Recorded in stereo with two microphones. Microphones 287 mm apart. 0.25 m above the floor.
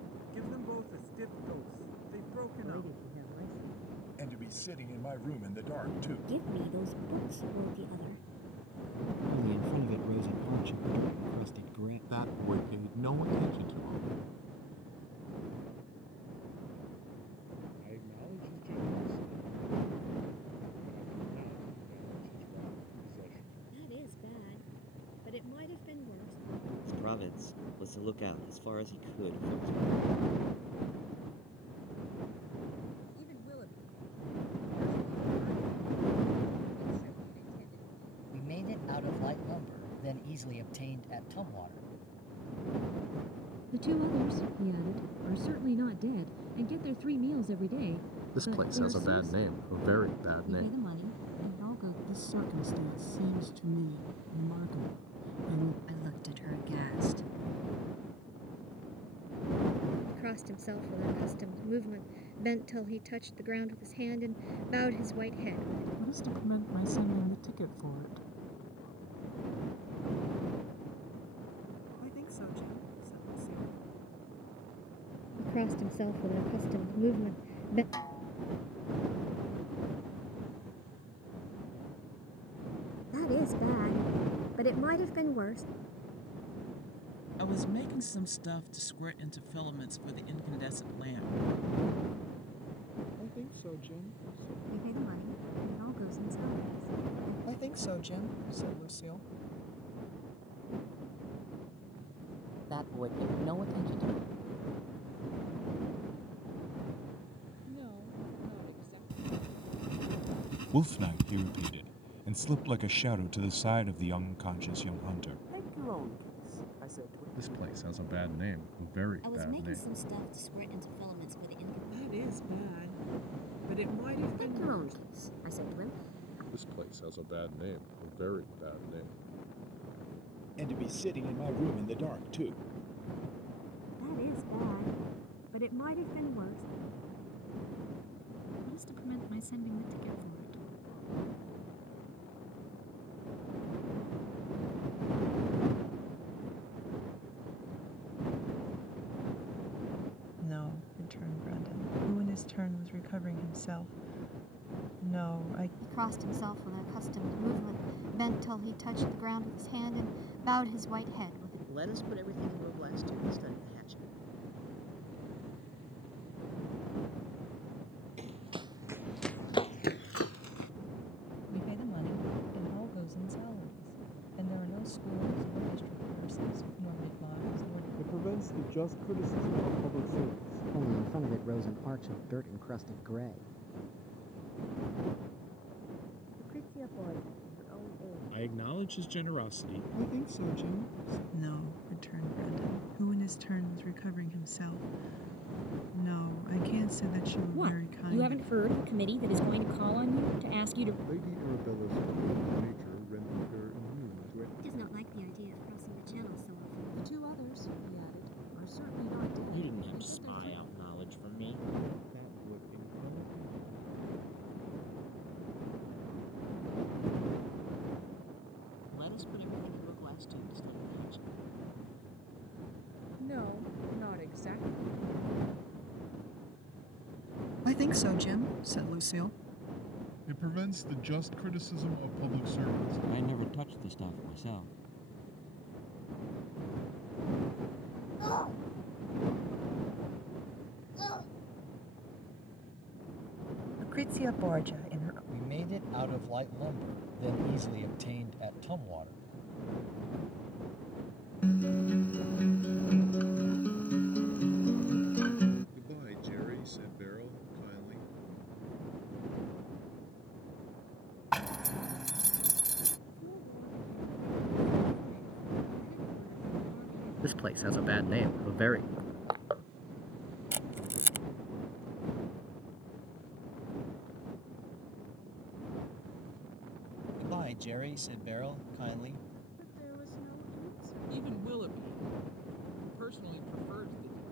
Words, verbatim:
Give them both a stiff dose. They've broken up. And to be sitting in my room in the dark, too. Give me those books, roared the other. Only in front of it rose a bunch of dirt-encrusted grit. That boy paid no attention to him. I acknowledge his generosity. That is bad, but it might have been worse. Stravitz was to look out as far as he could from his window. Even Willoughby. We made it out of light lumber, then easily obtained at Tumwater. The two others, he added, are certainly not dead and get their three meals every day. This place has a bad name, a very bad name. Pay the money, and I'll go. This circumstance seems to me remarkable. And I looked at her aghast. He crossed himself with an accustomed movement, bent till he touched the ground with his hand, and bowed his white head. What is to prevent my sending the ticket for it? I think so, Jim, said Lucille. He crossed himself with an accustomed movement, bent... That is bad. But it might have been worse. I was making some stuff to squirt into filaments for the incandescent lamp. I think so, Jim. You pay the money, and it all goes inside. I think so, Jim, said Lucille. That boy paid no attention to me. No, not exactly. Wolfnight, he repeated, and slipped like a shadow to the side of the unconscious young hunter. Take your own case, I said. This place has a bad name, a very bad name. I was making name. some stuff to squirt into filaments for the incandescent. That is bad, but it might have been. Take your own case, I said to him. This place has a bad name, a very bad name. And to be sitting in my room in the dark, too. That is bad, but it might have been worse. What is to prevent my sending the ticket for it? No, returned Brendan, who in his turn was recovering himself. No, I... He crossed himself with an accustomed movement, bent till he touched the ground with his hand, and bowed his white head with it. Let us put everything in a blast tube instead of the hatchet. We pay the money, and all goes in salaries. And there are no schools or district courses, nor midwives, nor... It prevents the just criticism of public service. Only in front of it rose an arch of dirt-encrusted gray. Lucrezia Boyd, her own age. I acknowledge his generosity. I think so, Jim. No, returned Brendan, who in his turn was recovering himself. No, I can't say that she was what? very kind. You haven't heard of a committee that is going to call on you to ask you to... Lady Arabella's nature rendered her immune to it. He does not like the idea of crossing the channel so often. The two others, he added, are certainly not dead. You didn't have to spy out knowledge from me. That would incredibly... Let us put everything into a glass tube instead of the hatchet. No, not exactly. I think so, Jim, said Lucille. It prevents the just criticism of public servants. I never touched the stuff myself. Lucrezia Borgia in her... We made it out of light lumber, then easily obtained at Tumwater. Goodbye, Jerry, said Beryl kindly. This place has a bad name, a very... Goodbye, Jerry, said Beryl kindly. But there was no answer. Even Willoughby personally prefers the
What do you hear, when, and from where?
0.3 s a man speaking: 45° right (ahead or behind)
2.6 s a man speaking: 40° right (ahead or behind)
4.2 s a man speaking: 10° left (ahead or behind)
6.3 s a woman speaking: 50° right (ahead or behind)
9.3 s a man speaking: 80° right
12.1 s a man speaking: 85° right
17.8 s a man speaking: 30° right (ahead or behind)
23.7 s a woman speaking: 45° left (ahead or behind)
26.9 s a man speaking: 45° left (ahead or behind)
33.2 s a woman speaking: 35° left (ahead or behind)
38.3 s a man speaking: 30° left (ahead or behind)
43.7 s a woman speaking: 35° right (ahead or behind)
48.4 s a man speaking: 60° right (ahead or behind)
50.5 s a woman speaking: 70° right (ahead or behind)
52.0 s a man speaking: 85° right
55.9 s a woman speaking: 45° right (ahead or behind)
60.1 s a woman speaking: 35° right (ahead or behind)
66.0 s a woman speaking: 70° left (ahead or behind)
72.0 s a woman speaking: 65° left (ahead or behind)
75.4 s a woman speaking: 25° left (ahead or behind)
77.9 s a snare drum: 10° left (ahead or behind)
83.1 s a woman speaking: 45° left (ahead or behind)
87.4 s a woman speaking: 45° left (ahead or behind)
93.2 s a woman speaking: 5° left (ahead or behind)
94.7 s a woman speaking: 60° right (ahead or behind)
97.5 s a woman speaking: 20° left (ahead or behind)
102.7 s a man speaking: 15° right (ahead or behind)
107.7 s a woman speaking: 15° right (ahead or behind)
109.1 s writing: 65° right (ahead or behind)
110.7 s a man speaking: 20° right (ahead or behind)
115.5 s a woman speaking: 15° right (ahead or behind)
117.4 s a man speaking: 45° right (ahead or behind)
119.2 s a woman speaking: 70° right (ahead or behind)
121.9 s a woman speaking: 60° right (ahead or behind)
124.4 s a woman speaking: 45° right (ahead or behind)
126.5 s a man speaking: 40° right (ahead or behind)
130.6 s a man speaking: centre (ahead or behind)
134.0 s a woman speaking: 65° left (ahead or behind)
138.7 s a woman speaking: 40° left (ahead or behind)
150.4 s a woman speaking: 5° left (ahead or behind)
155.8 s a woman speaking: 15° right (ahead or behind)
161.7 s a man speaking: 40° right (ahead or behind)
168.2 s running footsteps: 20° right (ahead or behind); by 170.7 s 75° left (ahead or behind)
171.5 s a woman speaking: 20° left (ahead or behind)
178.0 s a man speaking: 10° left (ahead or behind)
180.7 s a man speaking: 5° right (ahead or behind)
186.4 s a woman speaking: 5° left (ahead or behind)
188.3 s a man speaking: 25° left (ahead or behind)
190.0 s a woman speaking: 25° left (ahead or behind)
191.3 s a woman speaking: 50° left (ahead or behind)
197.5 s a woman speaking: 35° right (ahead or behind)
201.0 s a man speaking: 40° right (ahead or behind)
204.6 s a woman speaking: 35° right (ahead or behind)
206.9 s a woman speaking: 55° left (ahead or behind)
209.5 s a man speaking: 40° left (ahead or behind)
212.1 s a man speaking: 40° right (ahead or behind)
218.9 s a man speaking: 75° left (ahead or behind)
223.2 s a woman speaking: 35° right (ahead or behind)
227.7 s a woman speaking: 50° right (ahead or behind)
230.3 s a man speaking: 40° right (ahead or behind)
233.1 s a man speaking: 20° left (ahead or behind)
238.2 s a shout: 15° left (ahead or behind)
243.8 s a woman speaking: 5° right (ahead or behind)
245.3 s a man speaking: 20° right (ahead or behind)
251.4 s a guitar: 5° left (ahead or behind)
255.8 s a man speaking: 35° right (ahead or behind)
261.3 s a zipper: centre (ahead or behind)
263.1 s a woman speaking: 75° left (ahead or behind)
267.2 s a man speaking: 5° right (ahead or behind)
269.0 s crushing: 15° right (ahead or behind)
270.5 s a camera shutter: 10° right (ahead or behind)
277.2 s a man speaking: 25° right (ahead or behind)
279.6 s a woman speaking: 40° left (ahead or behind)
281.1 s a woman speaking: 50° right (ahead or behind)